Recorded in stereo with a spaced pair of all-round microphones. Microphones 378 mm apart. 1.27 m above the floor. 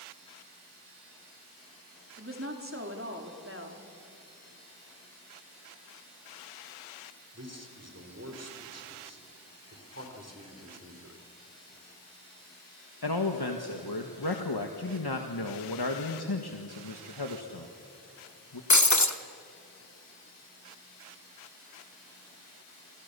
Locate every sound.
2.2 s a woman speaking: 35° right (ahead or behind), 3.5 m
7.3 s a man speaking: 40° right (ahead or behind), 4 m
13.0 s a man speaking: 80° left, 1.7 m
18.7 s breaking glass: 50° left (ahead or behind), 1.2 m